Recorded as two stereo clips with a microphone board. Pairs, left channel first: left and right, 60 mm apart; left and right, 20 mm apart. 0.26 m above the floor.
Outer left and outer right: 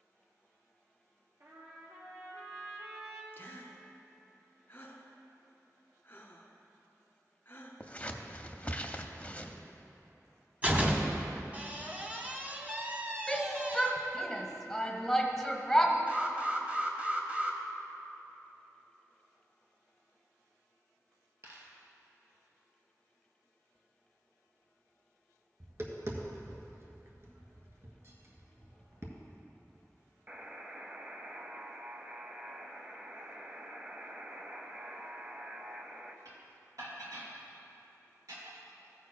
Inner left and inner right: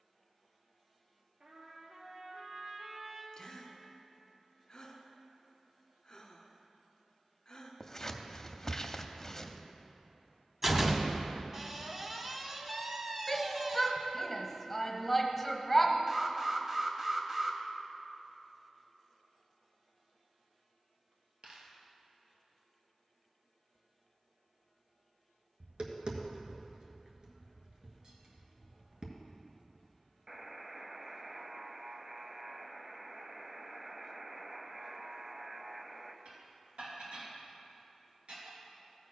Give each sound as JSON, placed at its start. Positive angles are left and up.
{"t": 1.4, "sound": "a trumpet", "side_deg": -65, "distance_m": 3.5}
{"t": 3.3, "sound": "a gasp", "side_deg": 35, "distance_m": 1.2}
{"t": 7.8, "sound": "scissors", "side_deg": 25, "distance_m": 0.5}
{"t": 10.6, "sound": "a door slam", "side_deg": -25, "distance_m": 1.0}
{"t": 13.3, "sound": "a shout", "side_deg": 5, "distance_m": 1.1}
{"t": 16.1, "sound": "an alarm", "side_deg": -25, "distance_m": 0.9}
{"t": 21.4, "sound": "a dropped coin", "side_deg": -55, "distance_m": 1.7}
{"t": 25.6, "sound": "tapping", "side_deg": -45, "distance_m": 1.4}
{"t": 30.3, "sound": "a buzzer", "side_deg": -20, "distance_m": 0.6}
{"t": 36.2, "sound": "dishes clattering", "side_deg": -70, "distance_m": 2.5}